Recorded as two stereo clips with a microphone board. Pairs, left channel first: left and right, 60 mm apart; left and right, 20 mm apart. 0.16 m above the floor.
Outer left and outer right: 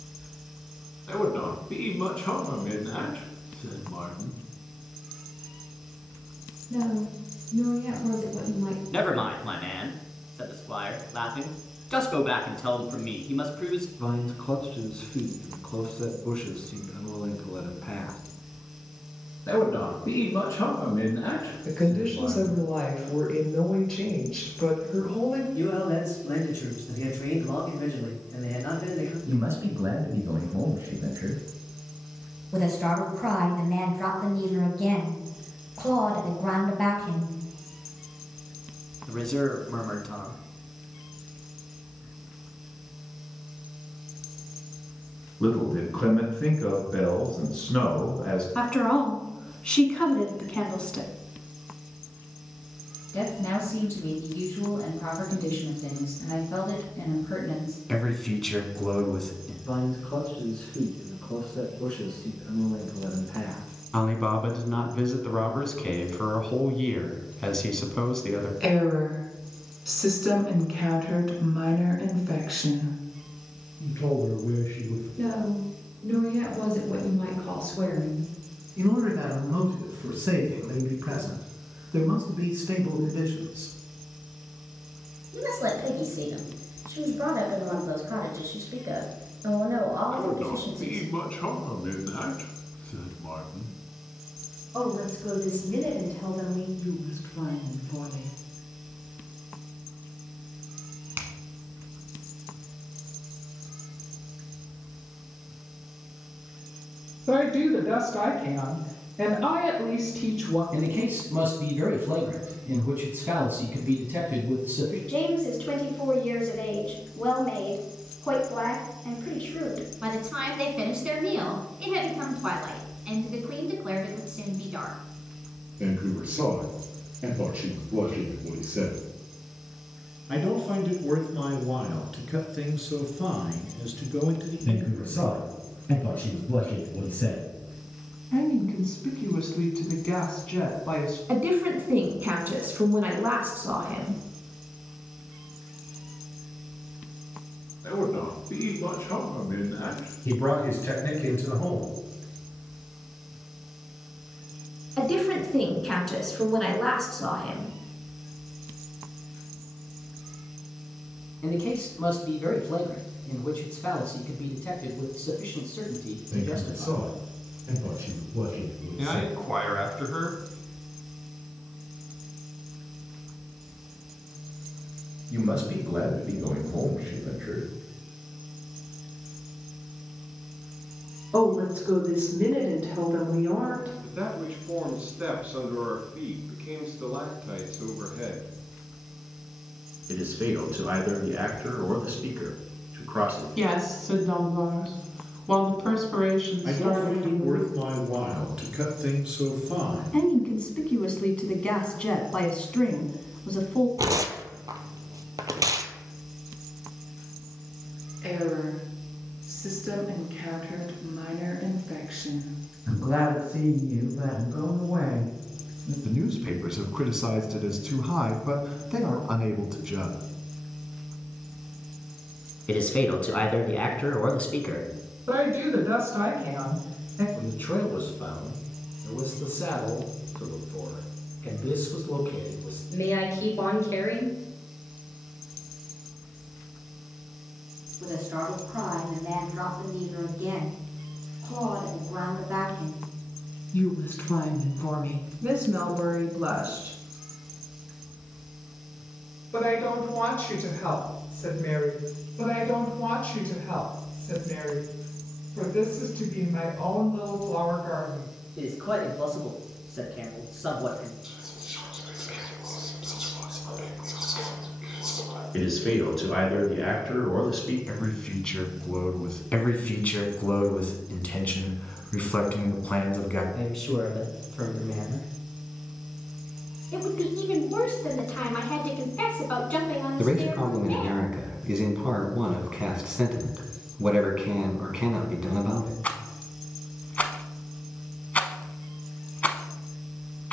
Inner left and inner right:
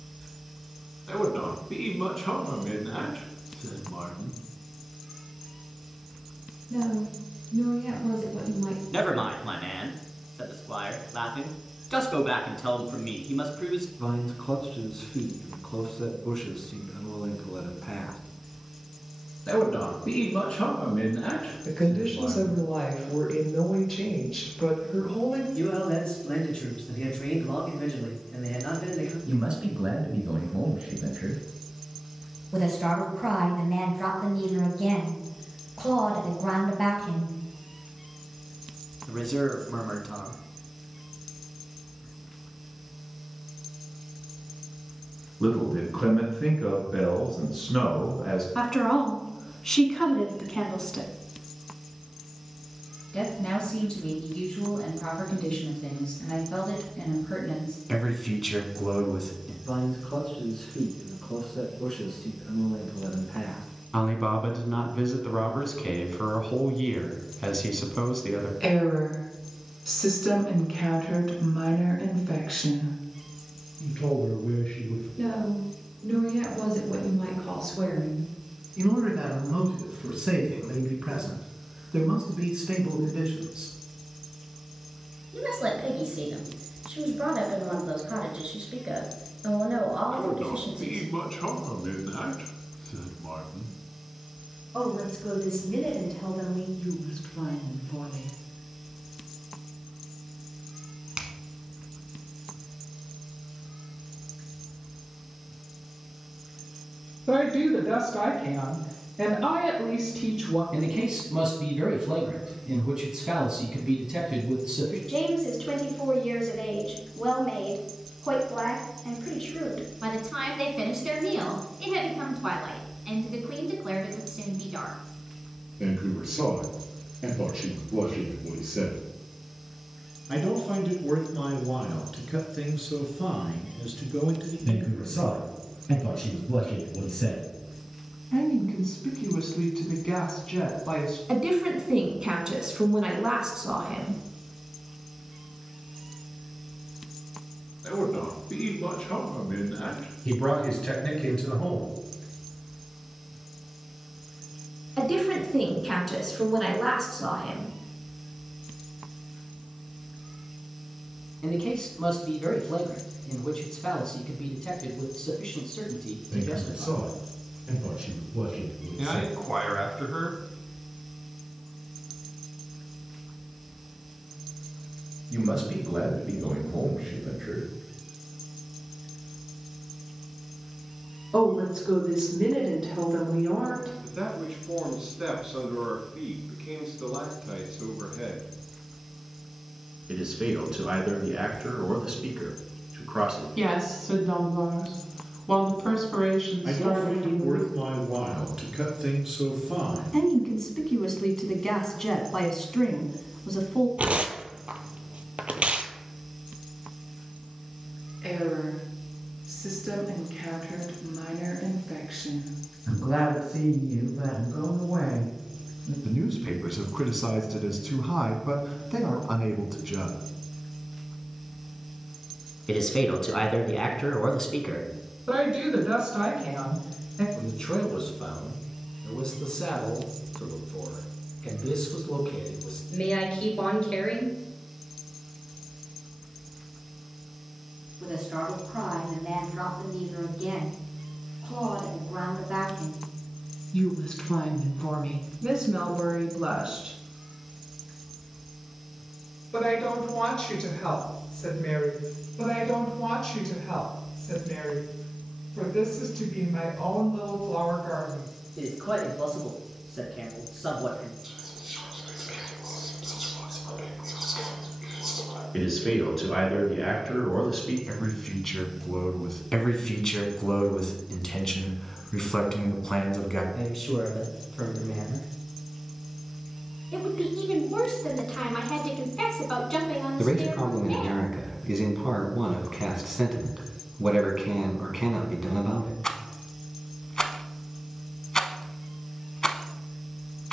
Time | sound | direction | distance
1.1 | a man speaking | 20° left (ahead or behind) | 1.7 m
6.7 | a woman speaking | 20° right (ahead or behind) | 3.5 m
8.9 | a man speaking | 10° left (ahead or behind) | 1.2 m
14.0 | a man speaking | 15° left (ahead or behind) | 1.3 m
19.5 | a man speaking | 40° left (ahead or behind) | 1.7 m
21.6 | a woman speaking | 10° left (ahead or behind) | 2.5 m
25.6 | a man speaking | 40° left (ahead or behind) | 2 m
29.3 | a man speaking | 45° right (ahead or behind) | 2 m
32.5 | a woman speaking | centre (ahead or behind) | 3 m
39.1 | a man speaking | 10° left (ahead or behind) | 1.2 m
45.4 | a man speaking | 15° left (ahead or behind) | 2 m
48.5 | a woman speaking | 15° left (ahead or behind) | 1.2 m
53.1 | a woman speaking | 35° left (ahead or behind) | 1.7 m
57.9 | a man speaking | 5° left (ahead or behind) | 1.2 m
59.6 | a man speaking | 15° left (ahead or behind) | 2.5 m
63.9 | a man speaking | 10° left (ahead or behind) | 1.1 m
68.6 | a woman speaking | centre (ahead or behind) | 1.5 m
73.8 | a man speaking | 45° left (ahead or behind) | 2 m
75.2 | a woman speaking | 15° left (ahead or behind) | 3 m
78.8 | a man speaking | 35° right (ahead or behind) | 1.3 m
85.3 | a woman speaking | 55° right (ahead or behind) | 2.0 m
90.1 | a man speaking | 20° left (ahead or behind) | 1.2 m
94.7 | a woman speaking | 25° left (ahead or behind) | 3 m
96.8 | a woman speaking | 45° left (ahead or behind) | 1.6 m
101.2 | a finger snap | 35° right (ahead or behind) | 1.0 m
107.3 | a woman speaking | centre (ahead or behind) | 2.5 m
110.7 | a man speaking | 35° right (ahead or behind) | 3.5 m
115.1 | a woman speaking | 20° left (ahead or behind) | 1.5 m
120.0 | a woman speaking | 15° right (ahead or behind) | 1.7 m
125.8 | a man speaking | 25° right (ahead or behind) | 2.5 m
130.3 | a man speaking | 5° right (ahead or behind) | 2.0 m
134.7 | a man speaking | 25° left (ahead or behind) | 3.5 m
138.3 | a woman speaking | 15° left (ahead or behind) | 1.3 m
141.3 | a woman speaking | 30° right (ahead or behind) | 1.5 m
147.8 | a man speaking | 45° left (ahead or behind) | 2.0 m
150.2 | a man speaking | 35° left (ahead or behind) | 3 m
155.0 | a woman speaking | 5° left (ahead or behind) | 1.9 m
161.4 | a man speaking | 25° left (ahead or behind) | 1.1 m
166.3 | a man speaking | 45° right (ahead or behind) | 2.0 m
169.0 | a man speaking | centre (ahead or behind) | 1.3 m
175.3 | a man speaking | 15° right (ahead or behind) | 3 m
181.3 | a woman speaking | 25° right (ahead or behind) | 2.5 m
184.0 | a man speaking | 20° right (ahead or behind) | 1.8 m
190.1 | a man speaking | 30° right (ahead or behind) | 1.5 m
193.6 | a woman speaking | centre (ahead or behind) | 1.7 m
196.6 | a man speaking | 15° right (ahead or behind) | 2.5 m
200.1 | a woman speaking | 20° left (ahead or behind) | 1.1 m
204.0 | tearing paper | 85° right | 0.6 m
208.2 | a woman speaking | 10° right (ahead or behind) | 2.5 m
212.9 | a woman speaking | 20° right (ahead or behind) | 3.5 m
216.0 | a man speaking | 10° right (ahead or behind) | 1.0 m
222.7 | a man speaking | 20° left (ahead or behind) | 1.3 m
225.3 | a woman speaking | 45° right (ahead or behind) | 2 m
227.3 | a man speaking | 35° left (ahead or behind) | 1.6 m
232.9 | a woman speaking | 50° left (ahead or behind) | 2 m
238.0 | a woman speaking | 30° right (ahead or behind) | 2.5 m
243.7 | a woman speaking | 35° left (ahead or behind) | 1.3 m
245.4 | a woman speaking | 25° right (ahead or behind) | 1.3 m
249.5 | a woman speaking | 35° left (ahead or behind) | 2 m
252.4 | a woman speaking | 25° left (ahead or behind) | 3.5 m
258.6 | a man speaking | 10° right (ahead or behind) | 1.8 m
261.2 | whispering | 10° right (ahead or behind) | 1.7 m
265.5 | a man speaking | 5° left (ahead or behind) | 2.5 m
267.9 | a man speaking | 15° left (ahead or behind) | 1.0 m
269.5 | a man speaking | 25° left (ahead or behind) | 1.3 m
273.5 | a man speaking | 5° left (ahead or behind) | 1.7 m
276.9 | a woman speaking | 25° left (ahead or behind) | 1.5 m
280.2 | a man speaking | 10° right (ahead or behind) | 1.5 m
286.0 | a rattle | 25° left (ahead or behind) | 0.5 m